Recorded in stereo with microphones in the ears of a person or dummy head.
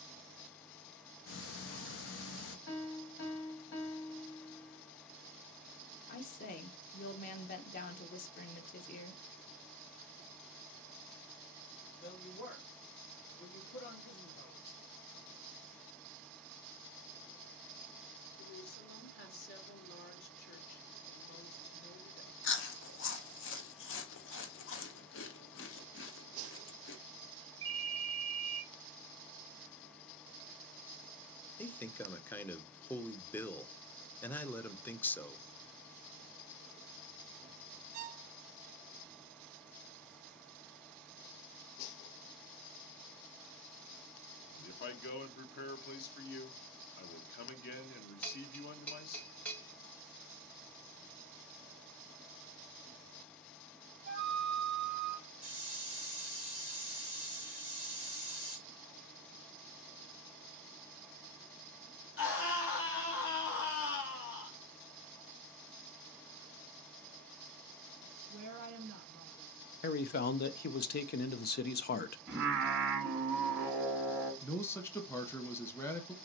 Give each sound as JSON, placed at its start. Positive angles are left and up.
{"t": 1.3, "sound": "ticking", "side_deg": 75, "distance_m": 0.7}
{"t": 2.7, "sound": "a piano", "side_deg": 70, "distance_m": 2.5}
{"t": 6.1, "sound": "a woman speaking", "side_deg": 55, "distance_m": 1.1}
{"t": 12.0, "sound": "a woman speaking", "side_deg": 70, "distance_m": 2.5}
{"t": 18.4, "sound": "a woman speaking", "side_deg": 65, "distance_m": 2.5}
{"t": 22.4, "sound": "chewing", "side_deg": 65, "distance_m": 0.8}
{"t": 27.6, "sound": "a ringtone", "side_deg": 20, "distance_m": 0.8}
{"t": 31.6, "sound": "a man speaking", "side_deg": 15, "distance_m": 0.5}
{"t": 37.9, "sound": "a violin", "side_deg": -45, "distance_m": 0.7}
{"t": 44.5, "sound": "a man speaking", "side_deg": 60, "distance_m": 1.0}
{"t": 48.2, "sound": "a bell", "side_deg": 5, "distance_m": 0.8}
{"t": 54.1, "sound": "a flute", "side_deg": -55, "distance_m": 1.8}
{"t": 55.4, "sound": "a hiss", "side_deg": 40, "distance_m": 1.9}
{"t": 62.2, "sound": "a scream", "side_deg": 70, "distance_m": 1.3}
{"t": 68.0, "sound": "a woman speaking", "side_deg": -65, "distance_m": 1.7}
{"t": 69.8, "sound": "a man speaking", "side_deg": 45, "distance_m": 0.5}
{"t": 72.3, "sound": "singing", "side_deg": -15, "distance_m": 3.0}
{"t": 74.4, "sound": "a man speaking", "side_deg": 20, "distance_m": 1.1}